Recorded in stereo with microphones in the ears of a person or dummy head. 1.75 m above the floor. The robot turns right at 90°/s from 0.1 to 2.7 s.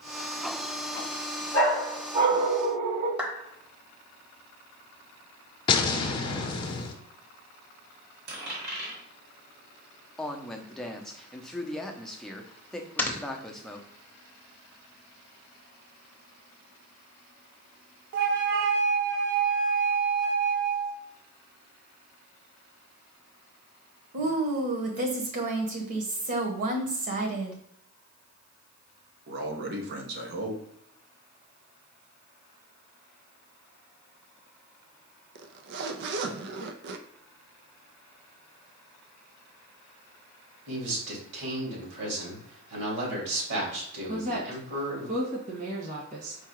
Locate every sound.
1.5 s a dog barking: 160° left, 2.5 m; by 3.1 s 95° right, 2.5 m
3.2 s a clap: 5° right (ahead or behind), 1.0 m
5.7 s an explosion: 30° left (ahead or behind), 0.8 m
8.3 s a dropped coin: 60° right (ahead or behind), 2.0 m
10.2 s a woman speaking: centre (ahead or behind), 0.6 m
13.0 s snoring: 10° left (ahead or behind), 0.9 m
18.1 s a flute: 60° right (ahead or behind), 0.5 m
24.1 s a woman speaking: 50° right (ahead or behind), 1.1 m
29.3 s a man speaking: 60° right (ahead or behind), 1.1 m
35.4 s a zipper: 60° right (ahead or behind), 0.6 m
40.7 s a man speaking: 65° right (ahead or behind), 2.5 m
44.1 s a woman speaking: 45° right (ahead or behind), 1.9 m